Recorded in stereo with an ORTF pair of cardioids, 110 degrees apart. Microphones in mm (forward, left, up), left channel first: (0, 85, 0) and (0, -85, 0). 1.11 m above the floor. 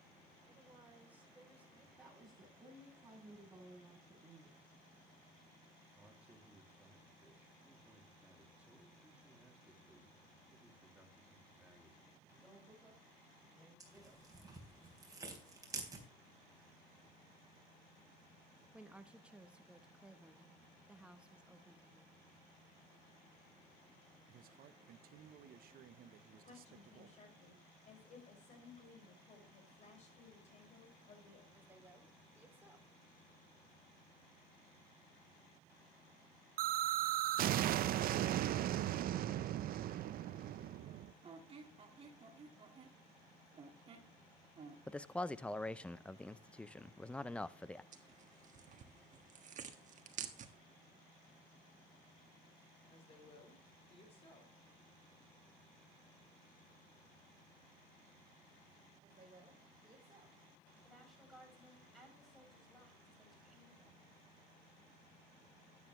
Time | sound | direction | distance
0.5 | a woman speaking | 10° right | 5 m
2.0 | a woman speaking | straight ahead | 6.5 m
6.0 | a man speaking | 10° right | 2.5 m
12.2 | a man speaking | straight ahead | 5.5 m
13.8 | tearing paper | 20° right | 4 m
18.7 | a woman speaking | 5° right | 1.2 m
24.3 | a man speaking | 65° right | 1.0 m
26.3 | a woman speaking | 45° left | 5.5 m
31.5 | a woman speaking | 10° right | 3.5 m
36.6 | an explosion | 60° right | 0.5 m
41.2 | a squeak | 35° right | 2.0 m
44.9 | a man speaking | 5° left | 0.5 m
47.9 | tearing paper | 50° right | 1.4 m
52.9 | a woman speaking | 35° left | 4.5 m
59.0 | a woman speaking | 30° right | 4 m
60.8 | a woman speaking | straight ahead | 7.5 m